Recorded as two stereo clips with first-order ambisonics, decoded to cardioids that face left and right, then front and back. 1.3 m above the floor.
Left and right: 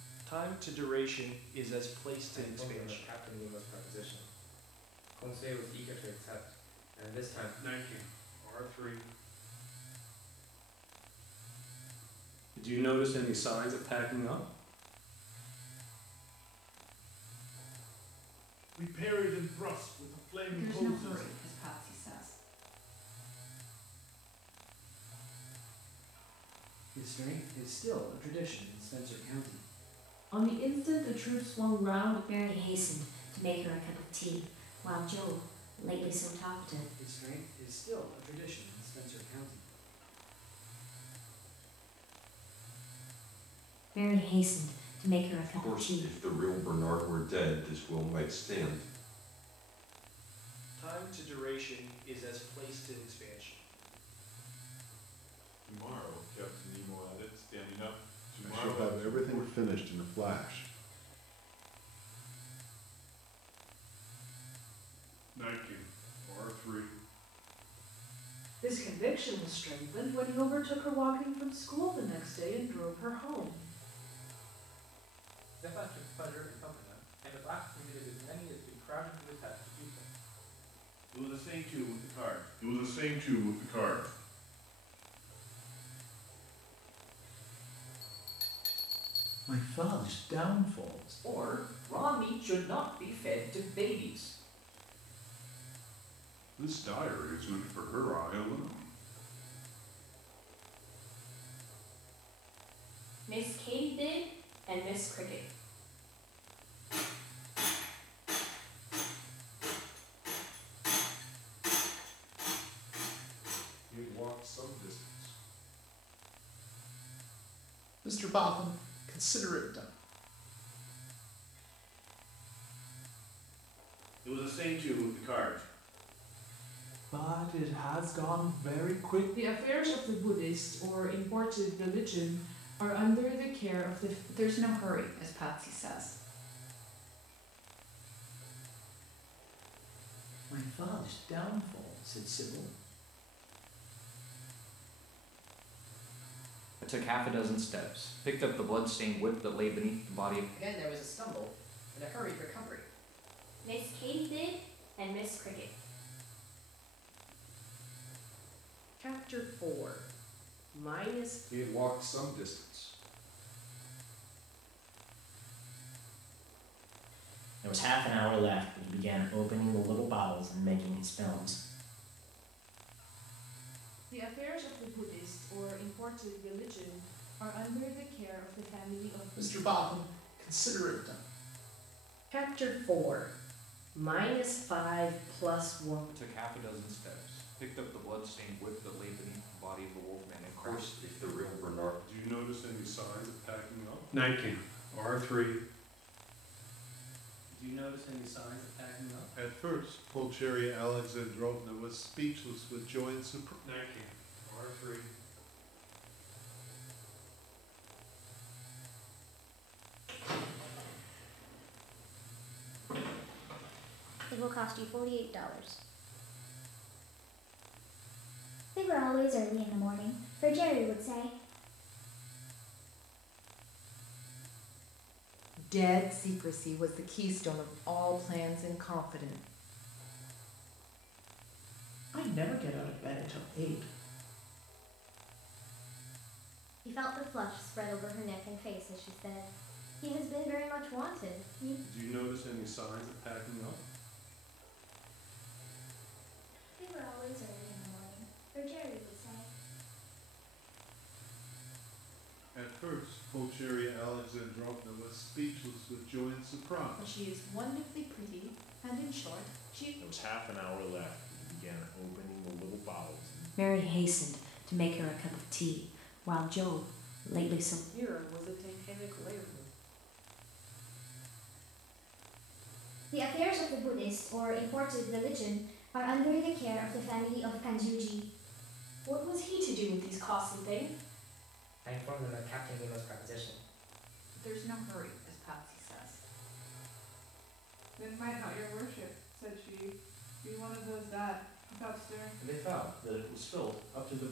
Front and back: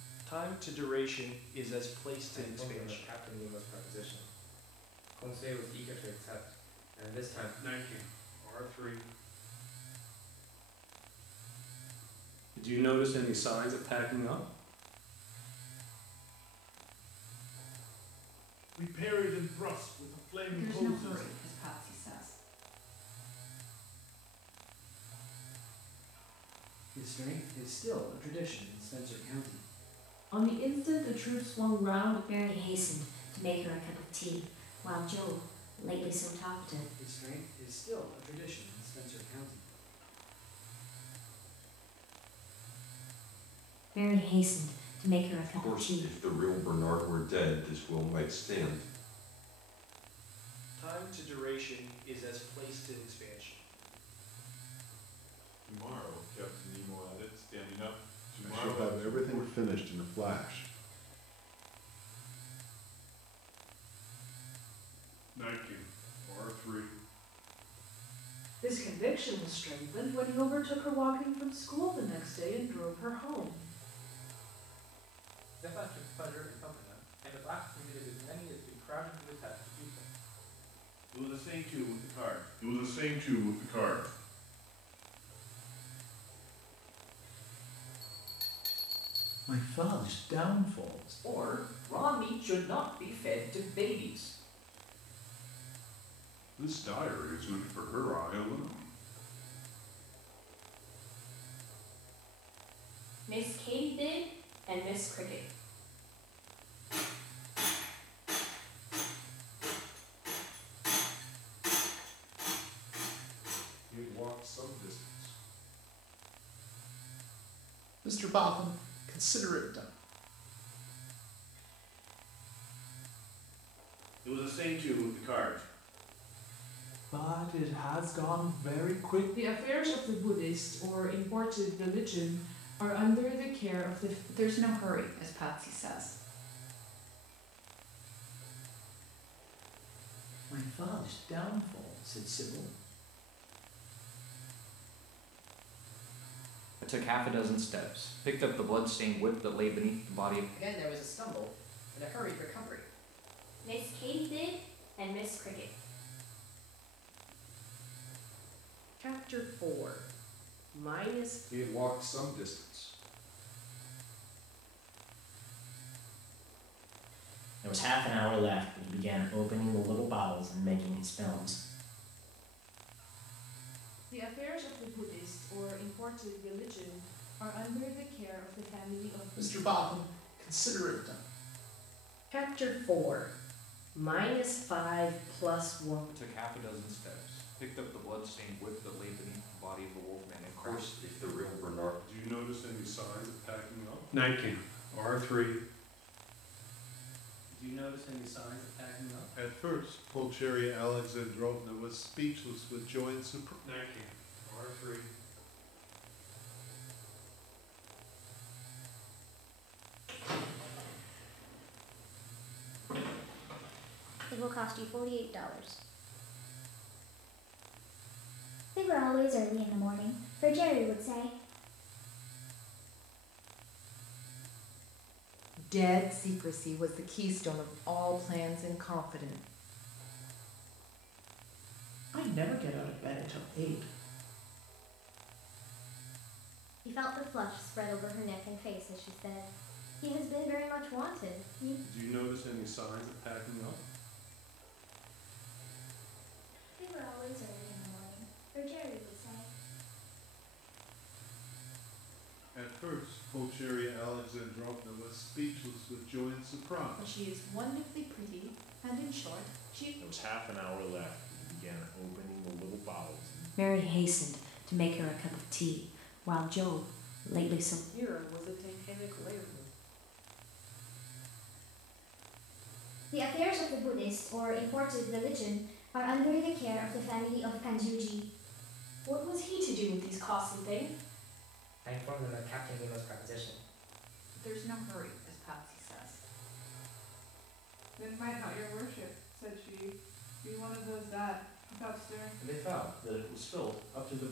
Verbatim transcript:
Time to duration is as place to expansion. Captain Nemo's preposition. Conseil was eager to accept, and this time nineteen. R three. Did you notice any signs of packing up? We parried and thrust with the flaming hoses. There's no hurry, as Patsy says. History is still a tradition in Spencer County. On the instant the troop swung round, Mary hastened to make her a cup of tea, while Joe, lately so talkative. History is still a tradition in Spencer County. Mary hastened to make her a cup of, of tea. If the real Bernard were dead, this will might stand. Time to duration is as place to expansion. Tomorrow, Captain Nemo added, standing up. Tomorrow, I shall have everything finished in a flash. Nineteen. R three. His conviction was strengthened when he overtook her walking from school the next day and drove her home. Stefan took pleasure in helping them, and at last committed as many as could crowd into his house to do so. It was the same too with the card. It was the same too with the card. My father's downfalls. Or, raw meat should not be fed to babies. This diary is meant for her eye alone. Miss Katie Big and Miss Cricket. He had walked some distance. Mister Botham, consider it done. It was the same too with the card. But it has gone very quick. The affairs of the Buddhist or imported religion are under the care of the... There's no hurry, as Patsy says. My father's downfall, said Sybil. I took half a dozen steps, picked up the blood-stained whip that lay beneath the body of... Again there was a stumble, and a hurried recovery. Miss Katie Big and Miss Cricket. Chapter four. Minus... He had walked some distance. There was half an hour left when he began opening the little bottles and making his films. The affairs of the Buddhist or imported religion are under the care of the family of... Mister Botham, consider it done. Chapter four. Minus five plus one. I took half a dozen steps, picked up the blood-stained whip that lay beneath the body of the wolfman, and of course, if the real Bernard... Do you notice any signs of packing up? nineteen. R three. Do you notice any signs of packing up? At first, Pulcheria Alexandrovna was speechless with joy and surprise. nineteen. R three. It will cost you forty-eight dollars. They were always early in the morning, for Jerry would say. Dead secrecy was the keystone of all plans in confidence. I never get out of bed until eight. He felt the flush spread over her neck and face as she said, "He has been very much wanted." He... Do you notice any signs of packing up? They were always early in the morning, or Jerry would say. At first, Pulcheria Alexandrovna was speechless with joy and surprise. But she is wonderfully pretty, and in short, she... There was half an hour left when he began opening the little bottles. Mary hastened to make her a cup of tea, while Joe, lately so... Here was a titanic layer. The affairs of the Buddhist or imported religion are under the care of the family of Kanjuji. What was he to do with these costly things? I informed them of Captain Nemo's proposition. But there's no hurry, as Patsy says. Then might not your worship, said she, be one of those that, without stirring. And they found that it was filled up to the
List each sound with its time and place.
0.3 s a man speaking: 65° right, 0.5 m
2.3 s a man speaking: 70° left, 0.9 m
7.6 s a man speaking: 120° right, 2 m
12.6 s a man speaking: 160° right, 0.7 m
18.8 s a man speaking: 15° left, 1.2 m
20.5 s a woman speaking: 5° right, 1.8 m
26.9 s a man speaking: 100° right, 0.7 m
30.3 s a woman speaking: 5° left, 1.9 m
32.3 s a woman speaking: 60° right, 1.3 m
37.0 s a man speaking: 70° right, 1.6 m
44.0 s a woman speaking: 45° left, 0.8 m
45.4 s a man speaking: 5° left, 1.2 m
50.8 s a man speaking: 165° right, 1.1 m
55.7 s a man speaking: 90° left, 1.1 m
58.4 s a man speaking: 125° right, 0.6 m
65.3 s a man speaking: 45° right, 1.3 m
68.6 s a woman speaking: 125° right, 1.5 m
75.6 s a man speaking: 110° right, 2 m
81.1 s a man speaking: 10° right, 1.5 m
82.6 s a man speaking: 150° right, 2 m
88.0 s a bell: 75° left, 0.6 m
89.5 s a man speaking: 15° left, 0.7 m
91.2 s a man speaking: 15° right, 1.4 m
96.6 s a man speaking: 55° right, 0.8 m
103.3 s a woman speaking: 140° right, 2 m
106.9 s a rattle: 65° left, 1.3 m
113.9 s a man speaking: 40° left, 1.1 m
118.0 s a man speaking: 175° left, 0.6 m
124.2 s a man speaking: 160° right, 1.1 m
127.1 s a man speaking: 45° right, 0.9 m
129.3 s a woman speaking: 85° right, 2 m
134.3 s a woman speaking: 160° right, 1.0 m
140.5 s a man speaking: 70° left, 0.9 m
146.8 s a man speaking: 160° right, 0.6 m
150.5 s a man speaking: 5° right, 1.0 m
153.6 s a woman speaking: 60° right, 1.0 m
159.0 s a woman speaking: 170° left, 0.7 m
161.5 s a man speaking: 80° right, 1.7 m
167.6 s a man speaking: 105° right, 0.9 m
174.1 s a woman speaking: 55° right, 1.1 m
179.4 s a man speaking: 90° right, 2.5 m
182.3 s a woman speaking: 50° right, 0.9 m
186.1 s a man speaking: 50° right, 0.7 m
190.4 s a man speaking: 110° right, 2 m
192.0 s a man speaking: 115° right, 0.8 m
194.1 s a man speaking: 15° left, 0.8 m
197.5 s a man speaking: 100° right, 1.9 m
199.4 s a man speaking: 35° right, 0.5 m
203.6 s a man speaking: 120° right, 2 m
210.1 s a drawer: 135° right, 2 m
214.3 s a woman speaking: 115° right, 0.5 m
218.8 s a woman speaking: 35° left, 0.5 m
225.6 s a woman speaking: 55° left, 0.6 m
232.1 s a woman speaking: 165° left, 0.9 m
236.8 s a woman speaking: straight ahead, 0.6 m
241.8 s a man speaking: 165° right, 0.6 m
246.8 s a woman speaking: 20° left, 1.2 m
252.6 s a man speaking: 65° right, 0.6 m
257.0 s a woman speaking: 145° left, 0.7 m
260.0 s a man speaking: 130° left, 0.6 m
263.6 s a woman speaking: 35° left, 0.5 m
267.9 s a woman speaking: 25° right, 0.7 m
273.1 s a woman speaking: 50° right, 1.2 m
279.1 s a woman speaking: 125° right, 1.9 m
281.9 s a man speaking: 150° right, 1.7 m
284.4 s a woman speaking: 110° right, 2 m
288.0 s a woman speaking: 40° right, 1.7 m
292.4 s a man speaking: 100° right, 1.9 m